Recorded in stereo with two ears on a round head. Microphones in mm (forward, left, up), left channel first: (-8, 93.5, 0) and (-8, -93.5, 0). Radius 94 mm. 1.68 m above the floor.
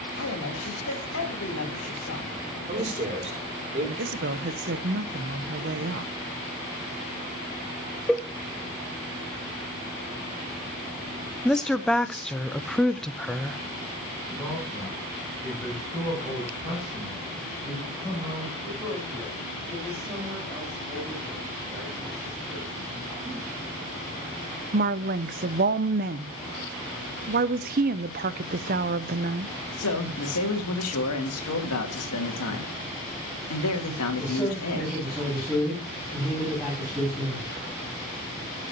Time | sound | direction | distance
0.2 | a man speaking | 75° left (ahead or behind) | 3.5 m
2.7 | a man speaking | 30° right (ahead or behind) | 5.5 m
4.0 | a woman speaking | 55° right (ahead or behind) | 1.2 m
8.1 | a cowbell | centre (ahead or behind) | 1.0 m
11.4 | a woman speaking | 5° left (ahead or behind) | 0.8 m
14.3 | a man speaking | centre (ahead or behind) | 8.5 m
18.6 | a woman speaking | 5° right (ahead or behind) | 8.5 m
24.7 | a woman speaking | 45° right (ahead or behind) | 0.7 m
29.8 | a man speaking | 85° left | 3 m
34.2 | a man speaking | 5° left (ahead or behind) | 10 m